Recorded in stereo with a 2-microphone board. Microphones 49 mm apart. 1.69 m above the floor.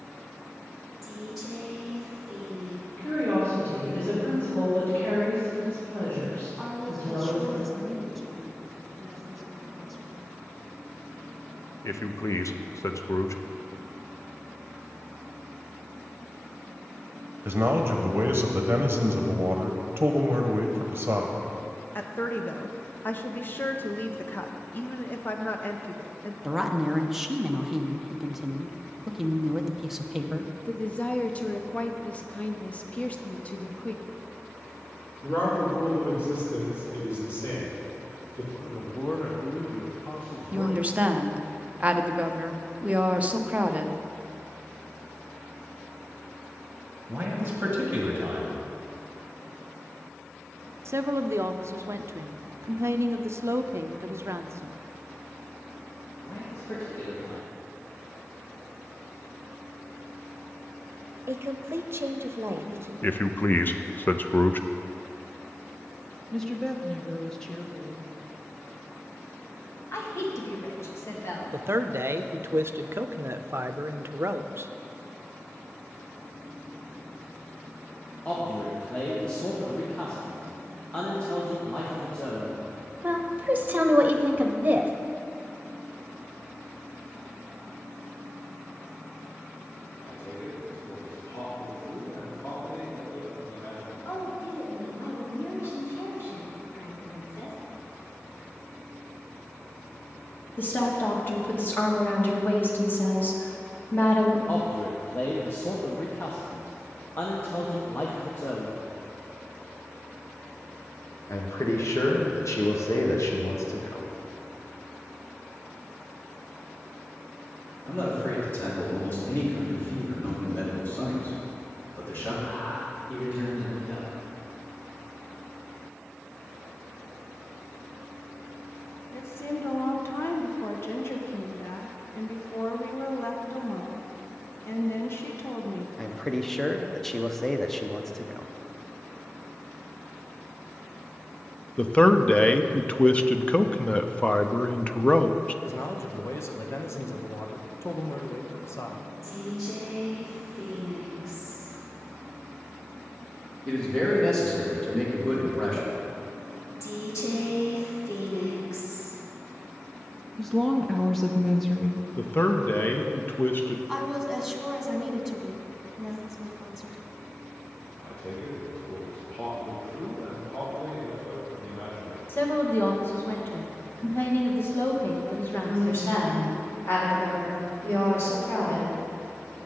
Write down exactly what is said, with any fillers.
Curiosity is a principle that carries its pleasures as well as its If you please, said Scrooge. His knowledge of the ways of the denizens of the water told him where to wait for Poseidon. At thirty, though, I shall be sure to leave the cup, even if I've not emptied it. The rotten errand she Elohim, he continued, looking at me with a piece of paper. The desire to requite this kindness pierced me to the quick. Throughout the world of existence, it is the same. You understand, added the governor. We are so crowded. Why at this particular time? Several of the officers went to him, complaining of the slow payment of his ransom. Why at this particular time? A complete change of life. If you please, said Scrooge. Mister Bethany rose cheerfully. I hate to be rich, said Belle. The third day, he twisted coconut fiber into ropes. Opulent played a sort of recasting, unintelligent life of its own. Well, first tell me what you think of this. The staff doctor puts his arm around her waist and says, Madam... Opulent played a sort of recasting, unintelligent life of its own. I'm pretty sure that she will say that she wants to come. I'm not afraid to tackle almost any kind of fever known in medical science. But the shock... Ah, he returned to the cup. It seemed a long time before Ginger came back, and before we were left alone. And then she told me. I'm pretty sure that she will say that she wants to go. The third day, he twisted coconut fiber into ropes. His knowledge of the ways of the denizens of the water told him where to wait for Poseidon. D J Phoenix. It is very necessary to make a good impression. D J Phoenix. His long hours of misery. The third day, he twisted... I was as sure as I needed to be, Nathan Smith answered. I take it as both partly true and partly an effort of the imagination. Several of the officers went to him, complaining of the slow payment of his ransom. Understand, added the governor, we are so crowded.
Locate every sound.
1.0 s a woman speaking: 5° right (ahead or behind), 4 m
3.0 s a woman speaking: 40° left (ahead or behind), 4.5 m
6.6 s a woman speaking: 10° left (ahead or behind), 2.5 m
11.8 s a man speaking: 75° left (ahead or behind), 0.7 m
17.4 s a man speaking: 45° right (ahead or behind), 1.3 m
21.9 s a woman speaking: 40° left (ahead or behind), 0.7 m
26.4 s a woman speaking: 10° right (ahead or behind), 0.8 m
30.6 s a woman speaking: 25° left (ahead or behind), 0.7 m
35.2 s a man speaking: 60° left (ahead or behind), 3.5 m
38.5 s a man speaking: 35° left (ahead or behind), 1.1 m
40.5 s a woman speaking: 30° right (ahead or behind), 0.7 m
47.1 s a man speaking: 30° right (ahead or behind), 2 m
50.9 s a woman speaking: 60° right (ahead or behind), 0.6 m
56.2 s a man speaking: 75° left (ahead or behind), 2 m
61.3 s a woman speaking: 55° right (ahead or behind), 0.7 m
63.0 s a man speaking: 40° left (ahead or behind), 0.6 m
66.3 s a woman speaking: 10° left (ahead or behind), 1.1 m
69.9 s a woman speaking: 60° left (ahead or behind), 1.7 m
71.5 s a man speaking: 55° right (ahead or behind), 0.5 m
78.2 s a man speaking: 25° left (ahead or behind), 1.7 m
83.0 s a woman speaking: 30° right (ahead or behind), 0.8 m
90.0 s a man speaking: 65° left (ahead or behind), 3 m
94.0 s a woman speaking: 65° left (ahead or behind), 3.5 m
100.6 s a woman speaking: 40° left (ahead or behind), 1.9 m
104.5 s a man speaking: 45° left (ahead or behind), 1.0 m
111.3 s a man speaking: 70° left (ahead or behind), 1.3 m
117.8 s a man speaking: 40° left (ahead or behind), 3.5 m
122.4 s a man speaking: 45° left (ahead or behind), 4.5 m
129.1 s a woman speaking: 50° left (ahead or behind), 0.9 m
136.0 s a man speaking: 5° left (ahead or behind), 0.6 m
141.8 s a man speaking: 25° left (ahead or behind), 0.5 m
145.6 s a man speaking: 60° left (ahead or behind), 1.0 m
149.2 s a woman speaking: 5° right (ahead or behind), 2.5 m
153.7 s a man speaking: 15° left (ahead or behind), 2.5 m
156.8 s a woman speaking: 80° left, 2.5 m
160.4 s a woman speaking: 5° left (ahead or behind), 0.6 m
162.2 s a man speaking: 40° left (ahead or behind), 0.8 m
163.9 s a woman speaking: centre (ahead or behind), 1.7 m
168.0 s a man speaking: 30° left (ahead or behind), 1.8 m
172.3 s a woman speaking: 45° left (ahead or behind), 1.8 m
175.6 s a woman speaking: 55° left (ahead or behind), 3.5 m